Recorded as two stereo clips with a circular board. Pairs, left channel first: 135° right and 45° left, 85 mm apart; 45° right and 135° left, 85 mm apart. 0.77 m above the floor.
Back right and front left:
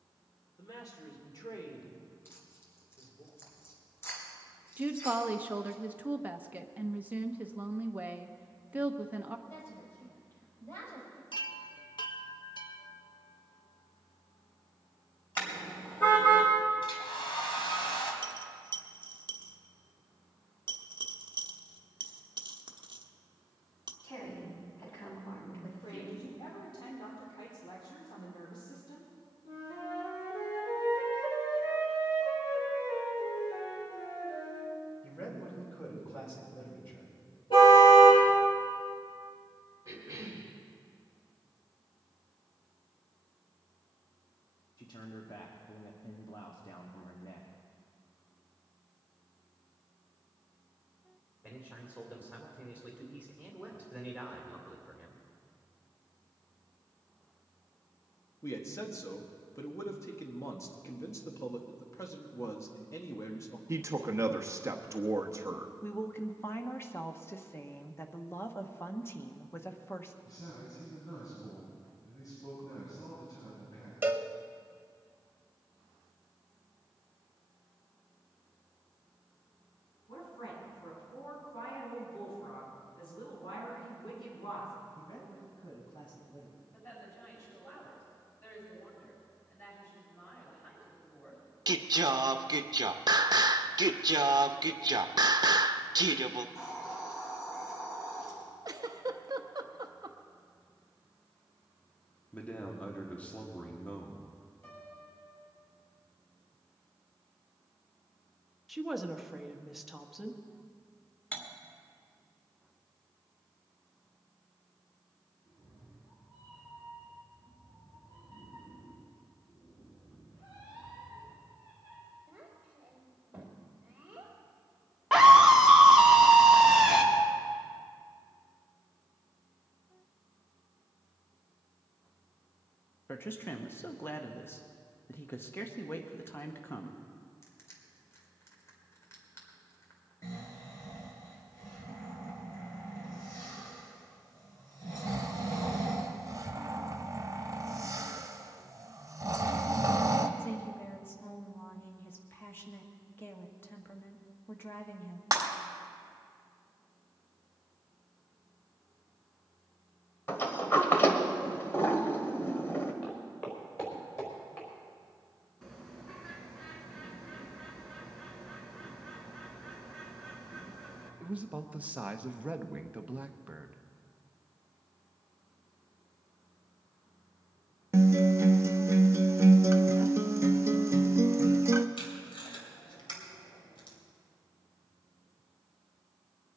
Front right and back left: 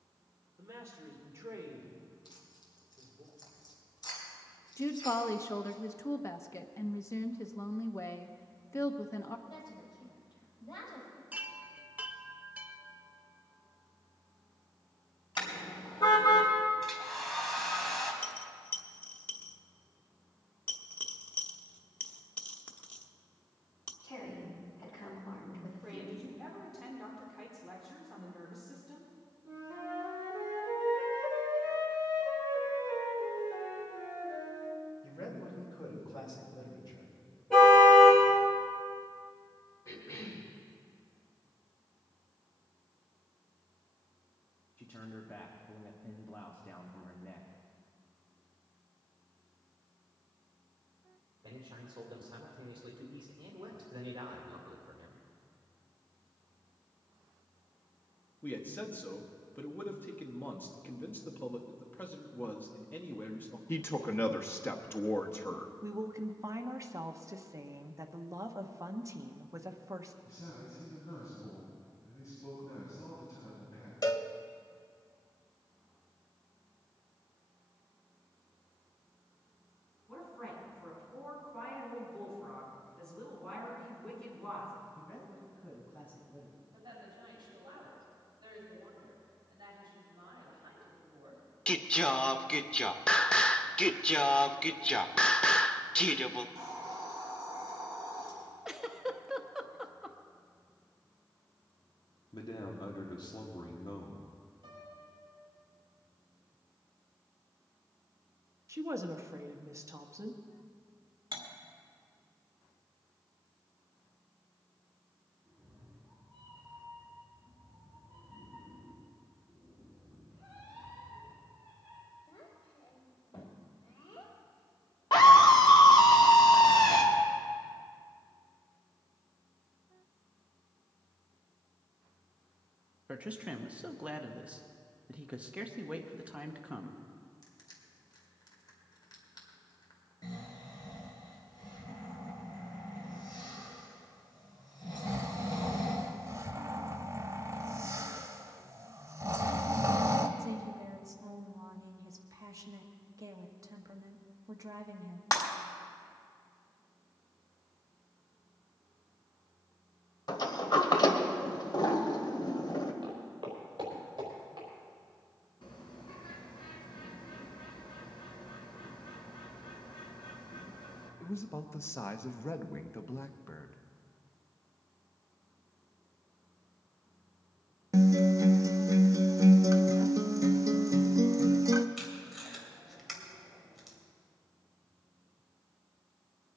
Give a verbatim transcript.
Jude Foley shouldered his tool basket and resumed his lonely way, filled with an... That's a good change. That has... Terry had come armed with a few. Did you ever attend Doctor Kite's lectures on the nervous system? He read what he could of classic literature. She turned her back, pulling a thin blouse down from her neck. Benishine sold them simultaneously to East and West. Then he died, luckily for him. We had said so, but it would have taken months to convince the public that the president was in any way responsible. He took another step towards her. We will confine ourselves to saying that the love of Fantine was a first. Besides, he's a nice boy, and they spoke nice all the time in the past. What a fright for a poor, quiet old bullfrog, this little wiry, wicked wasp. He read what he could of classic literature. But then the giant should allow it. There is the wonder, and that he should admire the height of the dwarf. Good job, good job. Good job, good job. Beautiful. Madame uttered a slumbering moan. She wasn't afraid of Miss Thompson. Sir Tristram was so glad of this that he could scarcely wait for the time to come. Saint Hubert's own longing, his passionate Gaelic temperament, were driving him. It was about the size of Redwing the blackbird.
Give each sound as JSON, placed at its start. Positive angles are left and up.
{"t": 0.6, "sound": "a man speaking", "azimuth_deg": -170, "distance_m": 2.5}
{"t": 2.2, "sound": "tearing paper", "azimuth_deg": -75, "distance_m": 2.5}
{"t": 4.8, "sound": "a woman speaking", "azimuth_deg": -15, "distance_m": 0.8}
{"t": 9.5, "sound": "a woman speaking", "azimuth_deg": -75, "distance_m": 4.5}
{"t": 11.3, "sound": "a chime", "azimuth_deg": -155, "distance_m": 0.7}
{"t": 15.4, "sound": "a car horn", "azimuth_deg": -70, "distance_m": 2.5}
{"t": 16.8, "sound": "a hair dryer", "azimuth_deg": -130, "distance_m": 2.0}
{"t": 18.2, "sound": "a dropped coin", "azimuth_deg": 30, "distance_m": 0.9}
{"t": 24.0, "sound": "a woman speaking", "azimuth_deg": -90, "distance_m": 5.5}
{"t": 25.8, "sound": "a woman speaking", "azimuth_deg": -135, "distance_m": 2.0}
{"t": 29.4, "sound": "a flute", "azimuth_deg": -155, "distance_m": 6.0}
{"t": 35.0, "sound": "a man speaking", "azimuth_deg": -80, "distance_m": 4.0}
{"t": 37.5, "sound": "a car horn", "azimuth_deg": -130, "distance_m": 7.0}
{"t": 39.9, "sound": "a cough", "azimuth_deg": 5, "distance_m": 2.0}
{"t": 44.8, "sound": "a man speaking", "azimuth_deg": -110, "distance_m": 1.0}
{"t": 51.4, "sound": "a man speaking", "azimuth_deg": 155, "distance_m": 2.5}
{"t": 58.4, "sound": "a man speaking", "azimuth_deg": -105, "distance_m": 1.3}
{"t": 63.7, "sound": "a man speaking", "azimuth_deg": 5, "distance_m": 1.0}
{"t": 65.8, "sound": "a woman speaking", "azimuth_deg": 175, "distance_m": 0.9}
{"t": 70.2, "sound": "a man speaking", "azimuth_deg": -90, "distance_m": 4.0}
{"t": 74.0, "sound": "a cowbell", "azimuth_deg": -15, "distance_m": 0.8}
{"t": 80.1, "sound": "a woman speaking", "azimuth_deg": -125, "distance_m": 7.0}
{"t": 85.0, "sound": "a man speaking", "azimuth_deg": -110, "distance_m": 6.5}
{"t": 86.7, "sound": "a woman speaking", "azimuth_deg": 165, "distance_m": 5.5}
{"t": 91.7, "sound": "singing", "azimuth_deg": 30, "distance_m": 0.5}
{"t": 96.5, "sound": "a hiss", "azimuth_deg": 180, "distance_m": 5.0}
{"t": 98.7, "sound": "a giggle", "azimuth_deg": 50, "distance_m": 0.7}
{"t": 102.3, "sound": "a man speaking", "azimuth_deg": -65, "distance_m": 1.4}
{"t": 104.6, "sound": "a piano", "azimuth_deg": 165, "distance_m": 6.0}
{"t": 108.7, "sound": "a woman speaking", "azimuth_deg": 135, "distance_m": 1.0}
{"t": 111.3, "sound": "cutlery clinking", "azimuth_deg": 150, "distance_m": 1.5}
{"t": 115.4, "sound": "a cat meowing", "azimuth_deg": -135, "distance_m": 7.0}
{"t": 122.3, "sound": "a child speaking", "azimuth_deg": -25, "distance_m": 2.5}
{"t": 125.1, "sound": "a scream", "azimuth_deg": -40, "distance_m": 2.0}
{"t": 133.1, "sound": "a man speaking", "azimuth_deg": -165, "distance_m": 0.9}
{"t": 137.4, "sound": "crushing", "azimuth_deg": -80, "distance_m": 2.0}
{"t": 140.2, "sound": "snoring", "azimuth_deg": -85, "distance_m": 3.5}
{"t": 145.1, "sound": "snoring", "azimuth_deg": 90, "distance_m": 1.0}
{"t": 150.4, "sound": "a woman speaking", "azimuth_deg": 170, "distance_m": 1.3}
{"t": 155.3, "sound": "breaking glass", "azimuth_deg": 0, "distance_m": 1.6}
{"t": 160.3, "sound": "a sliding door", "azimuth_deg": -75, "distance_m": 1.3}
{"t": 163.0, "sound": "footsteps", "azimuth_deg": 160, "distance_m": 3.5}
{"t": 165.6, "sound": "a bird", "azimuth_deg": -55, "distance_m": 2.5}
{"t": 171.2, "sound": "a man speaking", "azimuth_deg": -15, "distance_m": 0.7}
{"t": 177.9, "sound": "a guitar", "azimuth_deg": 95, "distance_m": 0.5}
{"t": 182.0, "sound": "tape being pulled", "azimuth_deg": -135, "distance_m": 2.5}